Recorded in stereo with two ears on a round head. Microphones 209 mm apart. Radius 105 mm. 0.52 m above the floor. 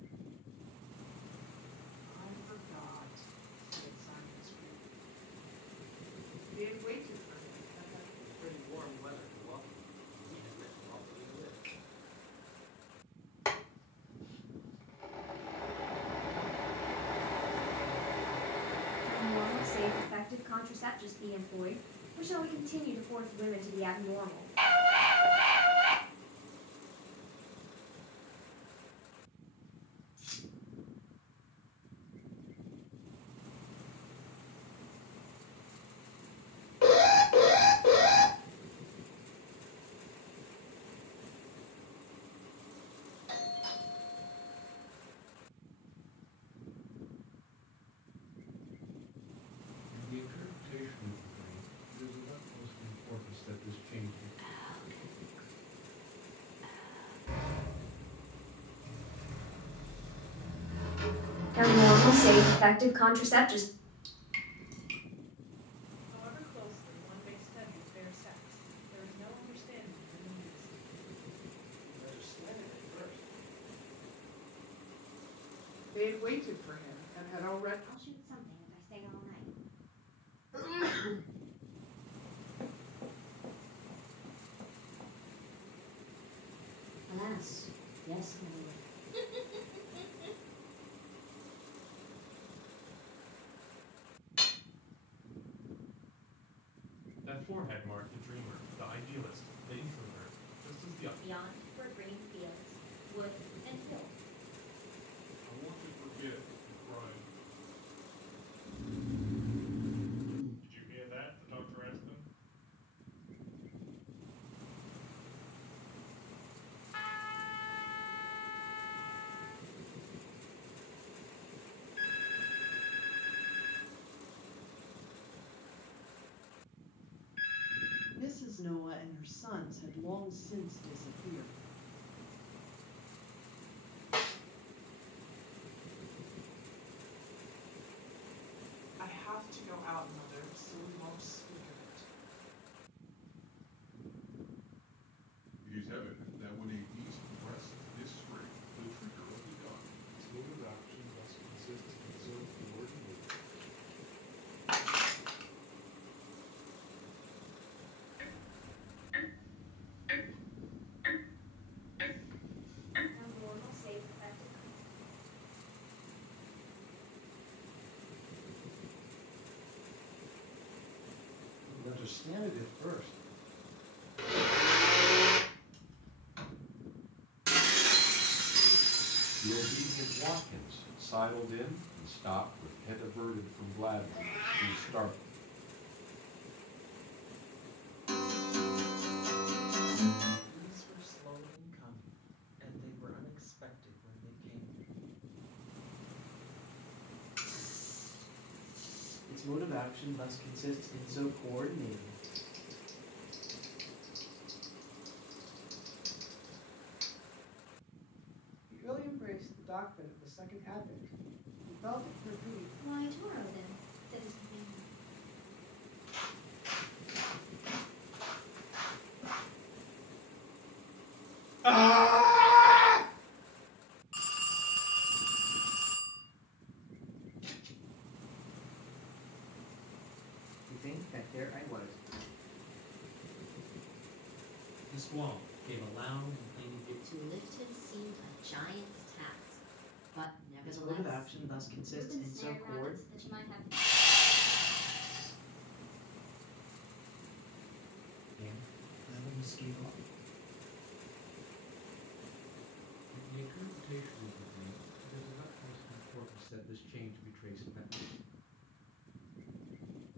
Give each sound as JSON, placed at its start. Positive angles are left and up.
{"t": 2.1, "sound": "a woman speaking", "side_deg": -55, "distance_m": 1.5}
{"t": 3.7, "sound": "a snare drum", "side_deg": -15, "distance_m": 1.5}
{"t": 6.5, "sound": "a woman speaking", "side_deg": -40, "distance_m": 1.0}
{"t": 8.1, "sound": "a man speaking", "side_deg": -10, "distance_m": 1.8}
{"t": 11.6, "sound": "a finger snap", "side_deg": -45, "distance_m": 1.7}
{"t": 13.4, "sound": "boiling", "side_deg": 10, "distance_m": 0.8}
{"t": 19.1, "sound": "a woman speaking", "side_deg": -25, "distance_m": 0.9}
{"t": 24.6, "sound": "a scream", "side_deg": -25, "distance_m": 0.7}
{"t": 30.2, "sound": "keys jangling", "side_deg": 60, "distance_m": 1.2}
{"t": 36.8, "sound": "an alarm", "side_deg": 70, "distance_m": 0.9}
{"t": 43.3, "sound": "a doorbell", "side_deg": -45, "distance_m": 1.5}
{"t": 49.9, "sound": "a man speaking", "side_deg": -20, "distance_m": 1.1}
{"t": 54.4, "sound": "whispering", "side_deg": -40, "distance_m": 1.2}
{"t": 57.3, "sound": "a sliding door", "side_deg": -35, "distance_m": 1.4}
{"t": 61.6, "sound": "a woman speaking", "side_deg": -15, "distance_m": 1.7}
{"t": 63.8, "sound": "dripping", "side_deg": -75, "distance_m": 1.5}
{"t": 66.1, "sound": "a woman speaking", "side_deg": -20, "distance_m": 1.6}
{"t": 71.8, "sound": "a man speaking", "side_deg": -55, "distance_m": 1.5}
{"t": 75.9, "sound": "a woman speaking", "side_deg": 15, "distance_m": 0.8}
{"t": 77.8, "sound": "a woman speaking", "side_deg": -30, "distance_m": 0.7}
{"t": 80.5, "sound": "a sneeze", "side_deg": -15, "distance_m": 2.0}
{"t": 82.2, "sound": "knocking", "side_deg": -30, "distance_m": 0.8}
{"t": 87.1, "sound": "a woman speaking", "side_deg": -30, "distance_m": 1.0}
{"t": 89.1, "sound": "laughter", "side_deg": -20, "distance_m": 1.4}
{"t": 94.4, "sound": "hammering", "side_deg": 5, "distance_m": 0.9}
{"t": 97.3, "sound": "a man speaking", "side_deg": -30, "distance_m": 1.4}
{"t": 101.2, "sound": "a woman speaking", "side_deg": -45, "distance_m": 1.8}
{"t": 105.5, "sound": "a man speaking", "side_deg": -20, "distance_m": 1.4}
{"t": 108.6, "sound": "snoring", "side_deg": -45, "distance_m": 1.4}
{"t": 110.6, "sound": "a man speaking", "side_deg": -35, "distance_m": 1.0}
{"t": 116.9, "sound": "a trumpet", "side_deg": 65, "distance_m": 0.6}
{"t": 122.0, "sound": "a phone ringing", "side_deg": -25, "distance_m": 1.6}
{"t": 128.2, "sound": "a woman speaking", "side_deg": 15, "distance_m": 0.7}
{"t": 134.1, "sound": "a snare drum", "side_deg": 5, "distance_m": 1.1}
{"t": 139.0, "sound": "a woman speaking", "side_deg": -10, "distance_m": 1.7}
{"t": 145.7, "sound": "a man speaking", "side_deg": -15, "distance_m": 1.1}
{"t": 150.1, "sound": "a man speaking", "side_deg": -40, "distance_m": 1.4}
{"t": 153.3, "sound": "crushing", "side_deg": -5, "distance_m": 0.7}
{"t": 158.2, "sound": "ticking", "side_deg": 45, "distance_m": 1.0}
{"t": 163.2, "sound": "a woman speaking", "side_deg": -15, "distance_m": 1.9}
{"t": 171.7, "sound": "a man speaking", "side_deg": -30, "distance_m": 0.9}
{"t": 174.2, "sound": "a blender", "side_deg": 0, "distance_m": 0.9}
{"t": 175.5, "sound": "a sliding door", "side_deg": -60, "distance_m": 1.5}
{"t": 177.5, "sound": "dishes clattering", "side_deg": -40, "distance_m": 0.5}
{"t": 179.4, "sound": "a man speaking", "side_deg": -25, "distance_m": 0.9}
{"t": 184.1, "sound": "a cat meowing", "side_deg": 20, "distance_m": 0.9}
{"t": 188.1, "sound": "a guitar", "side_deg": -25, "distance_m": 0.7}
{"t": 190.5, "sound": "a woman speaking", "side_deg": -20, "distance_m": 1.6}
{"t": 197.4, "sound": "a running tap", "side_deg": 10, "distance_m": 1.1}
{"t": 199.3, "sound": "a man speaking", "side_deg": 10, "distance_m": 1.0}
{"t": 202.2, "sound": "typing on a keyboard", "side_deg": -30, "distance_m": 1.5}
{"t": 208.7, "sound": "a man speaking", "side_deg": 0, "distance_m": 1.2}
{"t": 212.8, "sound": "a woman speaking", "side_deg": -35, "distance_m": 1.4}
{"t": 216.1, "sound": "footsteps", "side_deg": 30, "distance_m": 0.8}
{"t": 221.6, "sound": "a scream", "side_deg": 10, "distance_m": 1.5}
{"t": 224.1, "sound": "a phone ringing", "side_deg": 35, "distance_m": 0.9}
{"t": 227.4, "sound": "scissors", "side_deg": 25, "distance_m": 0.9}
{"t": 230.7, "sound": "a man speaking", "side_deg": 10, "distance_m": 0.8}
{"t": 232.1, "sound": "tearing paper", "side_deg": -5, "distance_m": 1.3}
{"t": 234.9, "sound": "a man speaking", "side_deg": 30, "distance_m": 1.1}
{"t": 237.0, "sound": "a woman speaking", "side_deg": -45, "distance_m": 0.9}
{"t": 240.6, "sound": "a man speaking", "side_deg": 40, "distance_m": 1.5}
{"t": 241.9, "sound": "a woman speaking", "side_deg": 15, "distance_m": 1.2}
{"t": 243.7, "sound": "sawing", "side_deg": 20, "distance_m": 1.4}
{"t": 248.4, "sound": "a man speaking", "side_deg": 15, "distance_m": 1.0}
{"t": 253.1, "sound": "a man speaking", "side_deg": 60, "distance_m": 1.2}
{"t": 257.9, "sound": "a snare drum", "side_deg": 0, "distance_m": 1.4}